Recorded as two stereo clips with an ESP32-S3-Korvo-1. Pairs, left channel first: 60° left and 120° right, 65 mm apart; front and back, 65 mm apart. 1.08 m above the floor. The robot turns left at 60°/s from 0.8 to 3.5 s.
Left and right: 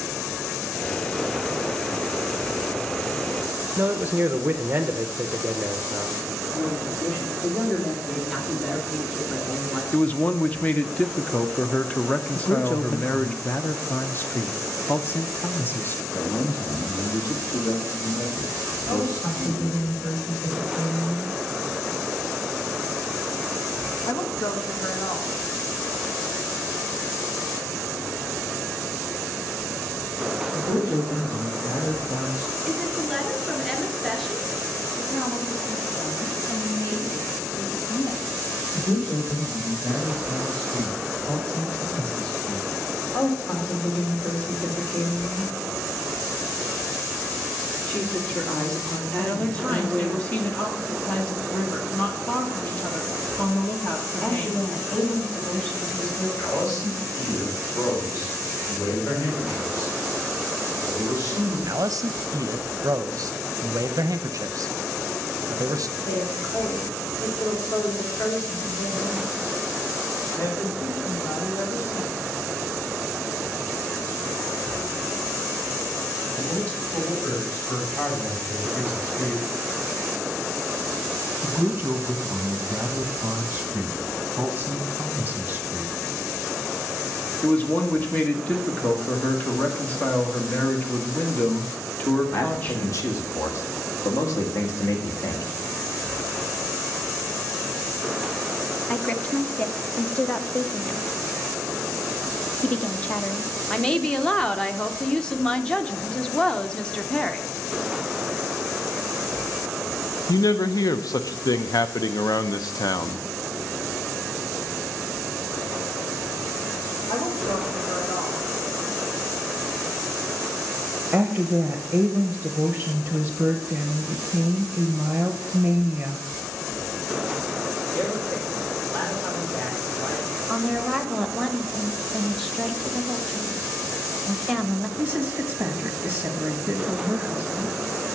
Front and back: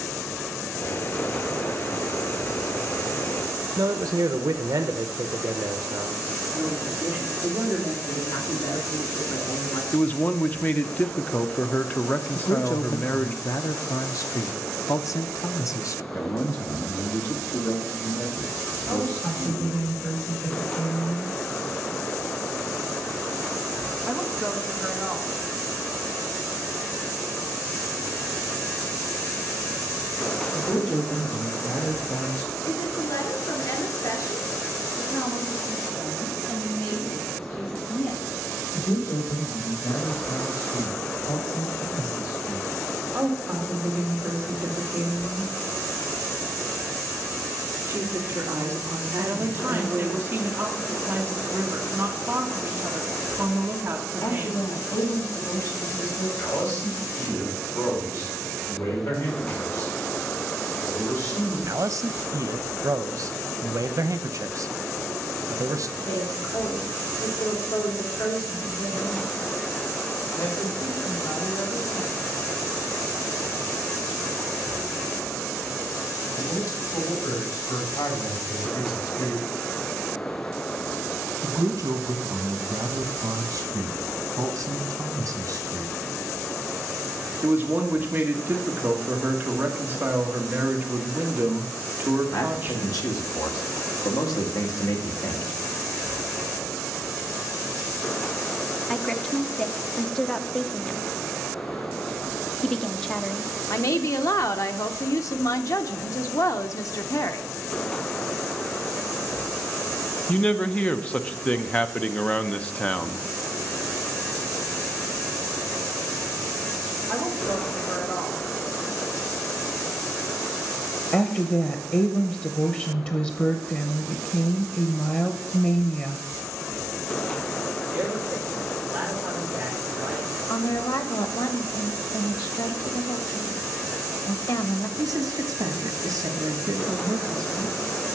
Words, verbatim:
No, it was near the width and end of it that the dead man found. It was one which made it difficult for her to reconcile her marriage. Batterfly Street, called Saint Thomas's. I won't go with her at all. Is this a letter from Emma Sessions? No, it's from me. Oh, possibly University of Virginia. She fixed her eyes upon it. At other times, they were seen at opposite sides of the river, not far from each other, on the lookout for game. Allison Peter froze, waved her handkerchiefs. They were soon. Allison Peter froze and waved their handkerchiefs. They were soon. They were cold. They were frozen the first time. After thinking about it, everything. The most full urge for a paragraph for the recent period. The bridge over on the Batterfly Street, called Saint Thomas's Street. It was one which made it difficult for her to reconcile her marriage with Wyndham to her conscience. I have to pick and choose, of course, but mostly things to make me think. I gripped my stick and stood up facing him. He began chattering. I may be allowed, I hope, the use of my judgment as well as Mister Perry. You never hear of such a thing happening around this town. I won't go with her at all. After that, Abram's devotion to his bird family became a mild mania. On their arrival at London, they went straight to the hotel and found them. Missus Fitzpatrick is separated from her husband.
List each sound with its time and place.
3.8 s a man speaking: 175° right, 0.6 m
6.5 s a man speaking: 130° left, 2.5 m
8.1 s a man speaking: 20° right, 2.5 m
9.9 s a man speaking: 25° left, 0.6 m
12.3 s a man speaking: 15° left, 0.5 m
16.1 s a man speaking: 40° left, 1.9 m
18.9 s a woman speaking: 50° left, 5.5 m
24.1 s a woman speaking: 90° left, 1.2 m
30.5 s a man speaking: 60° left, 2.5 m
32.6 s a woman speaking: 25° right, 2.5 m
35.0 s a woman speaking: 55° left, 2.5 m
38.7 s a man speaking: 10° right, 1.8 m
43.1 s a woman speaking: 120° left, 2.5 m
47.9 s a woman speaking: 135° left, 2.5 m
49.2 s a woman speaking: 125° left, 1.6 m
54.2 s a woman speaking: 10° right, 2 m
56.4 s a man speaking: 35° left, 6 m
61.7 s a man speaking: 150° right, 0.6 m
66.0 s a woman speaking: 20° left, 3.5 m
70.3 s a woman speaking: 25° left, 2 m
76.3 s a man speaking: 5° right, 3 m
81.4 s a man speaking: straight behind, 1.3 m
87.4 s a man speaking: 125° left, 1.4 m
92.3 s a man speaking: 25° left, 1.6 m
98.9 s a woman speaking: 60° left, 0.5 m
103.7 s a woman speaking: 10° right, 0.6 m
110.3 s a man speaking: 70° left, 0.5 m
117.1 s a woman speaking: 60° left, 3 m
121.1 s a woman speaking: 60° right, 0.6 m
127.9 s a man speaking: 120° left, 2 m
130.5 s a woman speaking: 25° right, 1.0 m
135.0 s a woman speaking: 175° left, 1.4 m